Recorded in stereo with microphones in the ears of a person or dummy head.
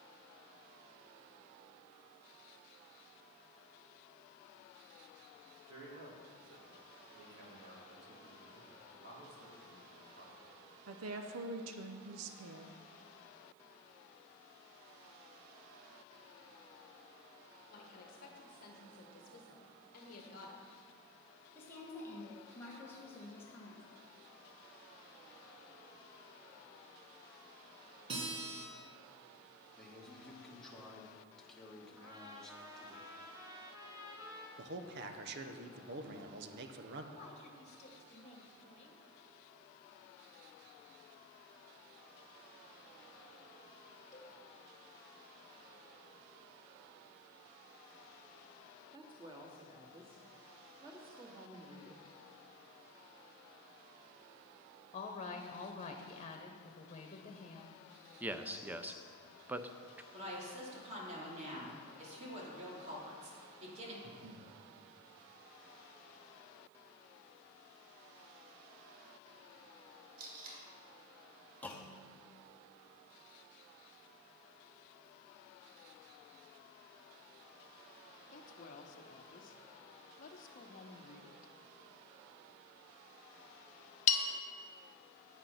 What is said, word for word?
I therefore return in despair. Like an expected sentence of dismissal, and he had got it. The stanza ended. Marcos resumed his comment. They have contrived to carry commanders to the... The whole pack are sure to leave the boulder animals and make for the run. Well, said Albus, let us go home and read. All right, all right, he added, with a wave of the hand. Yes, yes, but... What I insist upon knowing now is who are the real culprits, beginning. Well, said Albus, let us go home and read.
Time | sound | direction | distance
5.7 | a man speaking | 65° right (ahead or behind) | 3 m
10.9 | a woman speaking | 80° right | 0.7 m
17.7 | a woman speaking | 60° left (ahead or behind) | 1.4 m
21.6 | a woman speaking | 20° left (ahead or behind) | 1.9 m
28.1 | a guitar | 25° right (ahead or behind) | 2.5 m
29.8 | a man speaking | 10° left (ahead or behind) | 2 m
32.0 | a trumpet | 25° right (ahead or behind) | 1.2 m
34.6 | a man speaking | 55° right (ahead or behind) | 1.0 m
37.1 | a woman speaking | 45° left (ahead or behind) | 2 m
44.1 | a cowbell | 30° left (ahead or behind) | 1.9 m
48.9 | a woman speaking | 30° right (ahead or behind) | 2.0 m
54.9 | a woman speaking | 25° left (ahead or behind) | 1.0 m
58.2 | a man speaking | 15° right (ahead or behind) | 0.5 m
60.1 | a woman speaking | 30° right (ahead or behind) | 3.5 m
64.0 | breathing | 55° right (ahead or behind) | 1.1 m
70.2 | tape being pulled | 45° right (ahead or behind) | 3.5 m
71.6 | a clunk | centre (ahead or behind) | 0.8 m
78.3 | a woman speaking | 55° left (ahead or behind) | 1.1 m
84.1 | a bell | 50° left (ahead or behind) | 1.0 m